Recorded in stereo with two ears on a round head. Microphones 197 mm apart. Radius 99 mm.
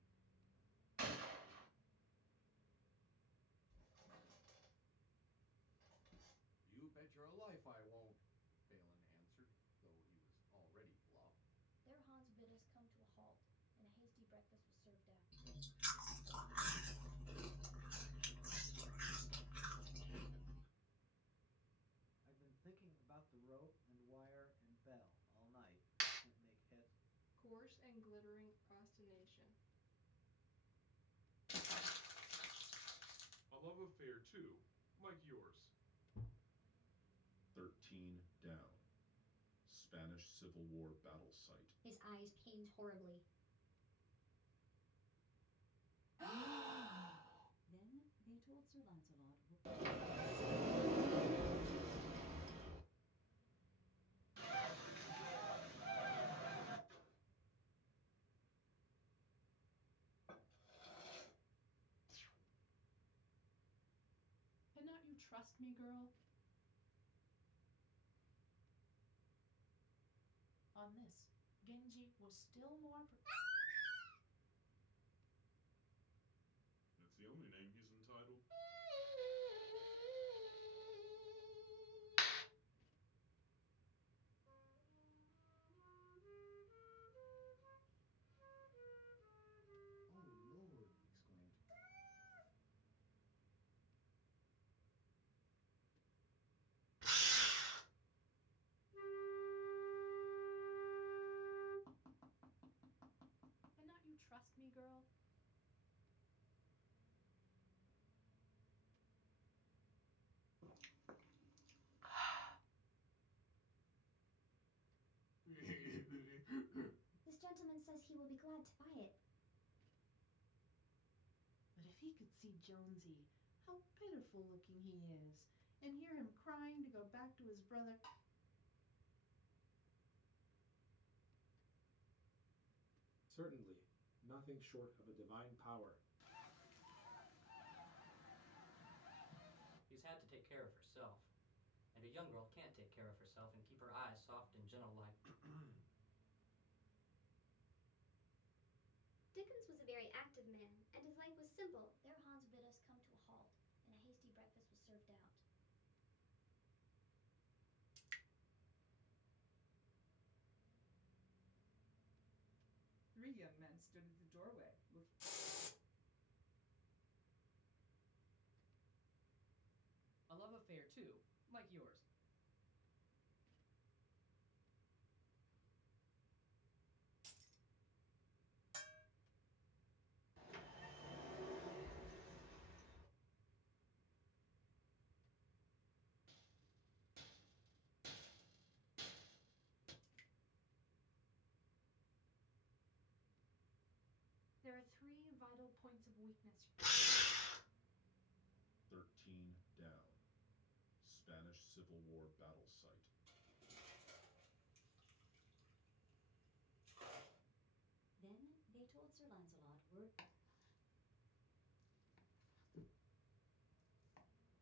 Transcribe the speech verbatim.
You bet your life I won't, Balin answered, though he was already bluff. There Hans bid us come to a halt, and a hasty breakfast was served after. I've been thinking about the rope and wire and bell all night. Can't make heads. Coarse and glittering procrastination. A love affair, too, like yours. Thirteen down. Spanish Civil War battle site. His eyes pained horribly. Then they told Sir Lancelot. Cannot you trust me, girl? On this, Genji was still more... It's the only name he's entitled. Oh, Lord, he exclaimed. Cannot you trust me, girl? This gentleman says he will be glad to buy it. But if he could see Jonesy, how pitiful looking he is, and hear him crying to go back to his brother... Certainly, nothing short of a divine power. She's had to take care of herself, and a young girl can't take care of herself and keep her eyes soft and gentle like... Dickens was a very active man, and his life was simple. There Hans bid us come to a halt, and a hasty breakfast was served out. Three young men stood at the doorway, looking... A love affair, too, like yours. There are three vital points of weakness. Thirteen down. Spanish Civil War battle site. Then they told Sir Lancelot word...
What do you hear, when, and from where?
1.0 s a gunshot: 45° right (ahead or behind), 0.9 m
3.7 s a squeak: 55° right (ahead or behind), 1.2 m
6.7 s a man speaking: 15° left (ahead or behind), 0.7 m
11.8 s a woman speaking: 30° right (ahead or behind), 1.1 m
15.3 s chewing: 5° right (ahead or behind), 0.6 m
22.2 s a man speaking: 10° right (ahead or behind), 0.6 m
26.0 s a clap: 50° right (ahead or behind), 0.7 m
27.4 s a woman speaking: 40° left (ahead or behind), 1.2 m
31.5 s crumpling: 30° left (ahead or behind), 0.7 m
33.5 s a man speaking: 50° right (ahead or behind), 0.8 m
36.1 s a thud: 35° left (ahead or behind), 0.9 m
37.5 s a man speaking: 5° right (ahead or behind), 0.7 m
41.8 s a woman speaking: 5° right (ahead or behind), 0.7 m
46.2 s a gasp: 15° right (ahead or behind), 0.8 m
47.7 s a woman speaking: 40° left (ahead or behind), 1.3 m
49.6 s a sliding door: 30° right (ahead or behind), 0.6 m
54.4 s a bird: 50° right (ahead or behind), 1.1 m
56.9 s a microwave: 55° right (ahead or behind), 1.2 m
60.3 s a drawer: 25° left (ahead or behind), 1.1 m
62.1 s a gunshot: 35° left (ahead or behind), 0.9 m
64.8 s a woman speaking: 25° left (ahead or behind), 0.7 m
70.8 s a woman speaking: 60° left (ahead or behind), 0.9 m
73.2 s a baby crying: 50° right (ahead or behind), 1.1 m
77.0 s a man speaking: 50° right (ahead or behind), 0.9 m
78.5 s singing: 50° right (ahead or behind), 1.0 m
82.2 s a clap: 50° left (ahead or behind), 0.5 m
84.5 s a flute: 25° right (ahead or behind), 0.9 m
90.1 s a man speaking: 15° left (ahead or behind), 0.8 m
91.7 s a cat meowing: 45° right (ahead or behind), 0.7 m
97.0 s a drill: 65° right (ahead or behind), 0.8 m
98.9 s a flute: 25° left (ahead or behind), 1.1 m
101.9 s tapping: 15° left (ahead or behind), 0.6 m
103.8 s a woman speaking: 5° left (ahead or behind), 0.6 m
110.6 s a pop: 70° right (ahead or behind), 0.6 m
115.5 s laughter: 20° left (ahead or behind), 0.8 m
117.3 s a woman speaking: 20° left (ahead or behind), 0.8 m
121.8 s a woman speaking: 55° left (ahead or behind), 0.8 m
128.0 s tapping: 20° left (ahead or behind), 1.2 m
133.3 s a man speaking: 25° right (ahead or behind), 1.4 m
136.2 s a bird: 70° left (ahead or behind), 0.5 m
139.9 s a man speaking: 30° right (ahead or behind), 1.1 m
145.2 s throat clearing: 65° right (ahead or behind), 0.6 m
149.3 s a woman speaking: 45° left (ahead or behind), 0.9 m
152.0 s a woman speaking: 30° right (ahead or behind), 1.1 m
158.0 s dripping: 60° right (ahead or behind), 0.6 m
163.2 s a woman speaking: 45° right (ahead or behind), 1.4 m
165.2 s a hiss: 60° left (ahead or behind), 0.5 m
170.3 s a man speaking: 35° right (ahead or behind), 0.6 m
177.2 s keys jangling: 35° right (ahead or behind), 0.6 m
178.7 s a bell: 25° right (ahead or behind), 0.6 m
180.4 s a sliding door: 45° right (ahead or behind), 1.0 m
186.3 s a rattle: 45° right (ahead or behind), 0.8 m
190.0 s dripping: 45° right (ahead or behind), 1.0 m
194.6 s a woman speaking: 50° right (ahead or behind), 1.2 m
196.8 s a drill: 35° left (ahead or behind), 0.8 m
198.9 s a man speaking: 30° left (ahead or behind), 0.7 m
203.3 s cutlery clinking: 30° right (ahead or behind), 0.6 m
208.2 s a woman speaking: 25° right (ahead or behind), 1.1 m
210.2 s chopping: 50° left (ahead or behind), 0.6 m